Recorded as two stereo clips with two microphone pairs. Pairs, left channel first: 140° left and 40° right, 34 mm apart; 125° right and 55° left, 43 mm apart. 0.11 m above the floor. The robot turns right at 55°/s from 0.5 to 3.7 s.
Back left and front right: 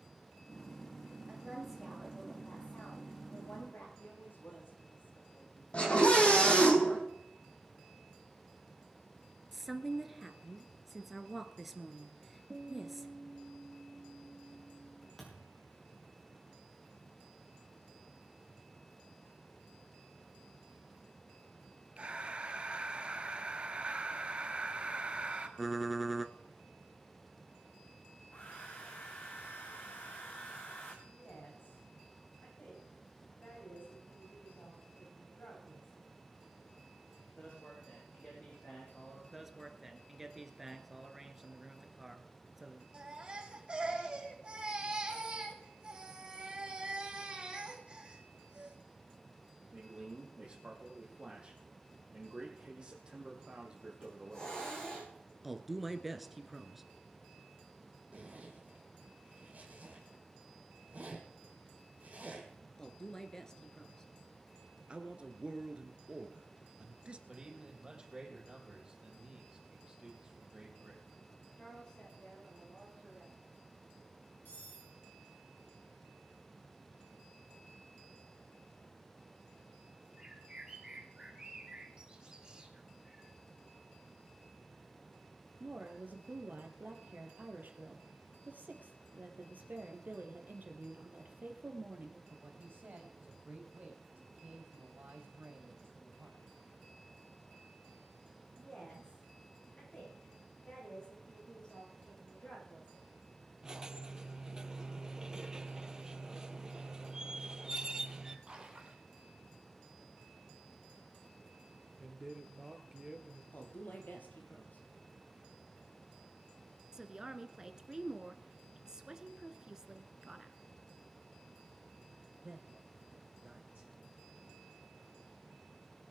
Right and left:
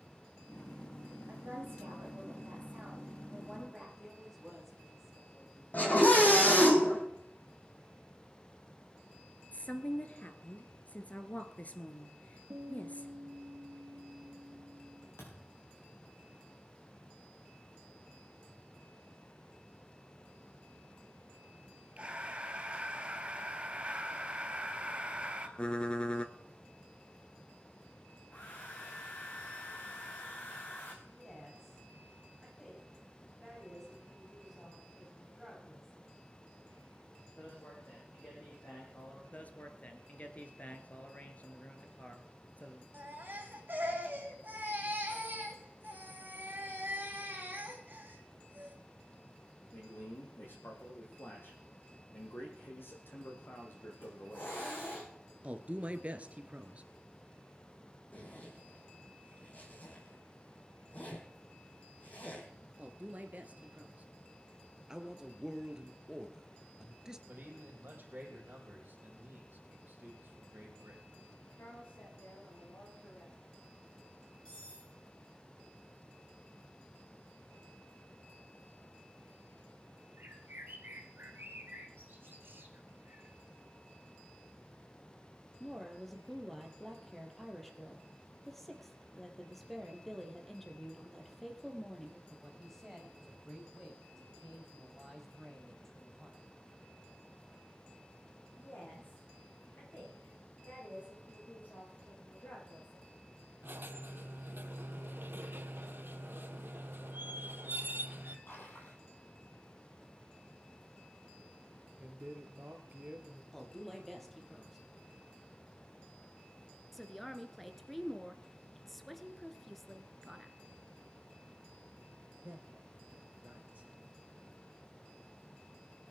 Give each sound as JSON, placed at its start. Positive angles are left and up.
{"t": 1.3, "sound": "a woman speaking", "azimuth_deg": 25, "distance_m": 8.0}
{"t": 4.0, "sound": "a woman speaking", "azimuth_deg": 150, "distance_m": 5.5}
{"t": 5.7, "sound": "a scream", "azimuth_deg": -170, "distance_m": 5.0}
{"t": 9.5, "sound": "a woman speaking", "azimuth_deg": -125, "distance_m": 1.3}
{"t": 12.5, "sound": "a guitar", "azimuth_deg": 40, "distance_m": 3.0}
{"t": 15.2, "sound": "a thud", "azimuth_deg": -140, "distance_m": 6.5}
{"t": 22.0, "sound": "breathing", "azimuth_deg": 0, "distance_m": 1.2}
{"t": 25.6, "sound": "typing on a keyboard", "azimuth_deg": -125, "distance_m": 0.7}
{"t": 28.3, "sound": "a hair dryer", "azimuth_deg": -175, "distance_m": 3.0}
{"t": 31.1, "sound": "a woman speaking", "azimuth_deg": 150, "distance_m": 8.0}
{"t": 37.4, "sound": "a man speaking", "azimuth_deg": -160, "distance_m": 6.0}
{"t": 39.3, "sound": "a man speaking", "azimuth_deg": -115, "distance_m": 1.6}
{"t": 42.9, "sound": "a baby crying", "azimuth_deg": 20, "distance_m": 4.5}
{"t": 49.7, "sound": "a man speaking", "azimuth_deg": -100, "distance_m": 4.5}
{"t": 54.0, "sound": "a hiss", "azimuth_deg": -155, "distance_m": 8.0}
{"t": 55.4, "sound": "a woman speaking", "azimuth_deg": 40, "distance_m": 1.2}
{"t": 58.1, "sound": "a zipper", "azimuth_deg": -75, "distance_m": 3.5}
{"t": 62.8, "sound": "a woman speaking", "azimuth_deg": 75, "distance_m": 1.5}
{"t": 64.9, "sound": "a man speaking", "azimuth_deg": -15, "distance_m": 1.3}
{"t": 67.3, "sound": "a man speaking", "azimuth_deg": 25, "distance_m": 4.5}
{"t": 71.5, "sound": "a woman speaking", "azimuth_deg": -150, "distance_m": 6.0}
{"t": 74.5, "sound": "cutlery clinking", "azimuth_deg": 170, "distance_m": 9.0}
{"t": 80.2, "sound": "a bird", "azimuth_deg": 25, "distance_m": 2.0}
{"t": 85.6, "sound": "a woman speaking", "azimuth_deg": -40, "distance_m": 3.0}
{"t": 92.3, "sound": "a man speaking", "azimuth_deg": -40, "distance_m": 4.5}
{"t": 98.5, "sound": "a woman speaking", "azimuth_deg": -160, "distance_m": 9.5}
{"t": 103.6, "sound": "a squeak", "azimuth_deg": 25, "distance_m": 1.0}
{"t": 108.5, "sound": "a splash", "azimuth_deg": -100, "distance_m": 3.5}
{"t": 112.0, "sound": "a man speaking", "azimuth_deg": 25, "distance_m": 1.9}
{"t": 113.5, "sound": "a woman speaking", "azimuth_deg": 150, "distance_m": 3.0}
{"t": 116.9, "sound": "a woman speaking", "azimuth_deg": -45, "distance_m": 1.1}
{"t": 122.4, "sound": "a man speaking", "azimuth_deg": 5, "distance_m": 3.5}